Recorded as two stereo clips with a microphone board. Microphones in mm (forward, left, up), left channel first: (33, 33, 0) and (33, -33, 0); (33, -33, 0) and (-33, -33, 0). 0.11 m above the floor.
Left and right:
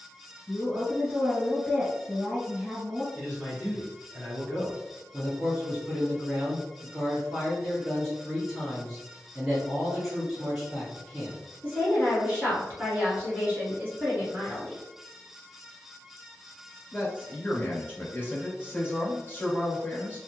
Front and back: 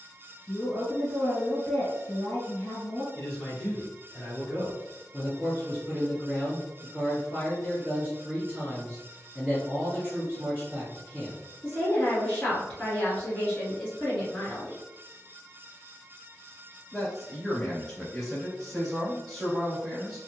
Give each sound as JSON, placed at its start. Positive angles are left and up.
{"t": 0.5, "sound": "a woman speaking", "azimuth_deg": -25, "distance_m": 1.3}
{"t": 3.1, "sound": "a man speaking", "azimuth_deg": -60, "distance_m": 1.7}
{"t": 5.1, "sound": "a man speaking", "azimuth_deg": -175, "distance_m": 1.5}
{"t": 11.6, "sound": "a woman speaking", "azimuth_deg": -60, "distance_m": 1.7}
{"t": 16.9, "sound": "a man speaking", "azimuth_deg": 80, "distance_m": 1.5}